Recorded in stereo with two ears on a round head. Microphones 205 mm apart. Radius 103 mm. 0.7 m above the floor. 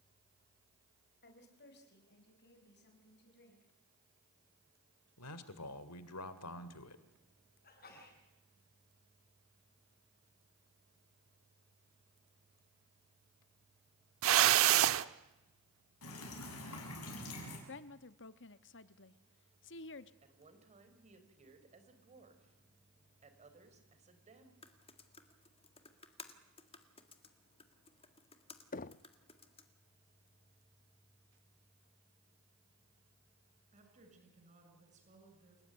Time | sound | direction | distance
1.2 | a woman speaking | 50° left (ahead or behind) | 4 m
5.2 | a man speaking | 70° left (ahead or behind) | 2 m
7.6 | a sneeze | 45° left (ahead or behind) | 7 m
14.2 | a whoosh | 65° right (ahead or behind) | 1.0 m
16.0 | dripping | 75° left (ahead or behind) | 7 m
17.7 | a woman speaking | 55° left (ahead or behind) | 0.9 m
20.2 | a woman speaking | 30° right (ahead or behind) | 4 m
24.6 | typing on a keyboard | 25° left (ahead or behind) | 1.8 m
28.7 | knocking | 35° left (ahead or behind) | 0.5 m
33.7 | a woman speaking | 30° right (ahead or behind) | 7.5 m